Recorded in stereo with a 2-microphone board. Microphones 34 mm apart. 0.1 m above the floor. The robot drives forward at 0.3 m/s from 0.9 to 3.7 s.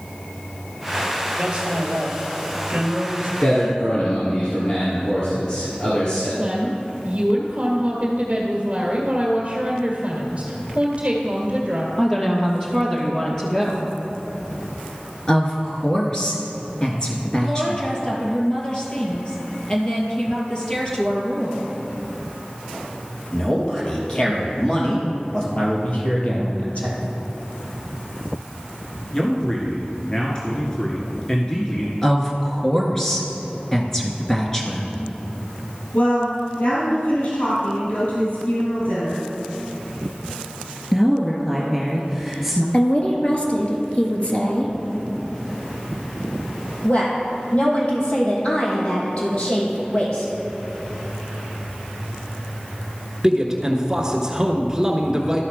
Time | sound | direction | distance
1.4 | a man speaking | 15° right (ahead or behind) | 1.7 m
3.4 | a man speaking | 45° left (ahead or behind) | 2.5 m
6.4 | a woman speaking | 25° right (ahead or behind) | 1.6 m
12.0 | a woman speaking | 20° left (ahead or behind) | 2.5 m
15.3 | a woman speaking | 25° left (ahead or behind) | 1.2 m
17.4 | a woman speaking | 25° left (ahead or behind) | 2.5 m
23.3 | a man speaking | 25° left (ahead or behind) | 3 m
25.5 | a man speaking | 45° left (ahead or behind) | 3 m
29.1 | a man speaking | 25° left (ahead or behind) | 1.5 m
32.0 | a woman speaking | 15° left (ahead or behind) | 1.3 m
35.9 | a woman speaking | 55° left (ahead or behind) | 3 m
40.9 | a woman speaking | 5° right (ahead or behind) | 1.4 m
42.7 | a woman speaking | 40° left (ahead or behind) | 1.7 m
46.8 | a woman speaking | 45° left (ahead or behind) | 3 m
53.2 | a man speaking | 20° right (ahead or behind) | 1.2 m